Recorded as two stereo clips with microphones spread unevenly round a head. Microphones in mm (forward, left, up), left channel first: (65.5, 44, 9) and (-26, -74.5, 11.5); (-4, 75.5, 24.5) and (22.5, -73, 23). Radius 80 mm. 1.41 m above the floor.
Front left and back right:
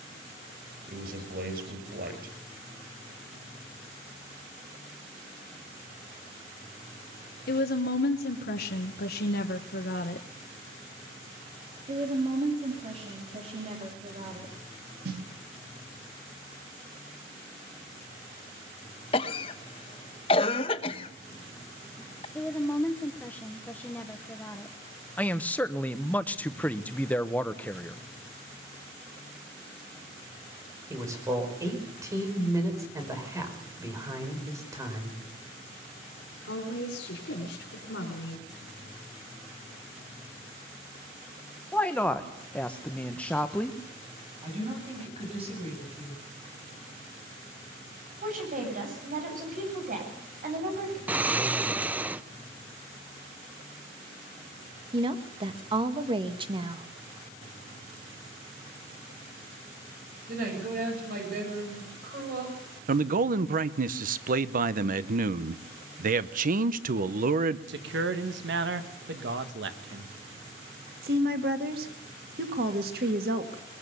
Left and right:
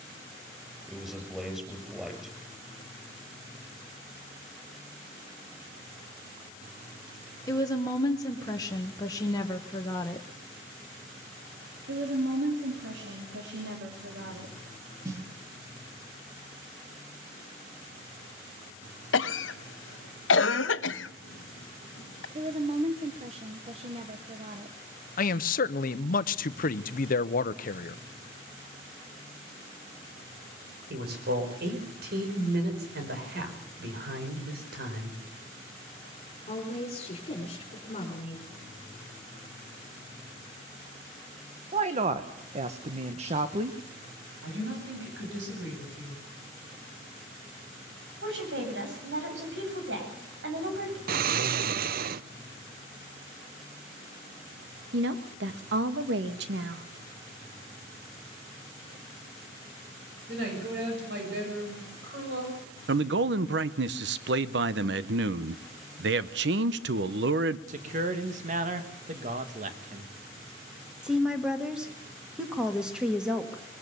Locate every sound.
0.9 s a man speaking: 165° right, 6.5 m
7.5 s a woman speaking: 35° left, 1.3 m
11.9 s a woman speaking: 80° right, 3.5 m
15.1 s a snare drum: 150° right, 1.4 m
19.1 s a cough: 110° left, 1.0 m
22.4 s a woman speaking: 25° right, 1.2 m
25.2 s a man speaking: 130° left, 0.8 m
30.9 s a man speaking: 60° right, 5.5 m
36.5 s a woman speaking: 50° left, 4 m
41.7 s a woman speaking: 30° right, 1.1 m
44.4 s a woman speaking: 75° right, 8.5 m
48.2 s a woman speaking: 95° right, 7.5 m
51.1 s snoring: 50° right, 0.6 m
54.9 s a woman speaking: 70° right, 1.7 m
60.3 s a woman speaking: 100° right, 8.5 m
62.9 s a man speaking: 95° right, 0.9 m
67.7 s a man speaking: 125° right, 1.8 m
71.0 s a woman speaking: 165° right, 2.0 m